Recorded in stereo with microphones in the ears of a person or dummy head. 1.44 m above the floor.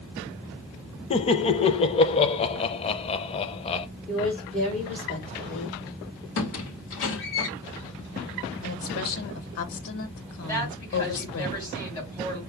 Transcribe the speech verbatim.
Yours very respectfully. An expression of obstinate calm. That's because you've never seen the poor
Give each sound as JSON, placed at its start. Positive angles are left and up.
{"t": 1.1, "sound": "laughter", "side_deg": 25, "distance_m": 0.7}
{"t": 4.1, "sound": "a woman speaking", "side_deg": 5, "distance_m": 2.5}
{"t": 6.4, "sound": "a squeak", "side_deg": 55, "distance_m": 1.1}
{"t": 8.6, "sound": "a woman speaking", "side_deg": 70, "distance_m": 1.2}
{"t": 10.5, "sound": "a woman speaking", "side_deg": 10, "distance_m": 4.0}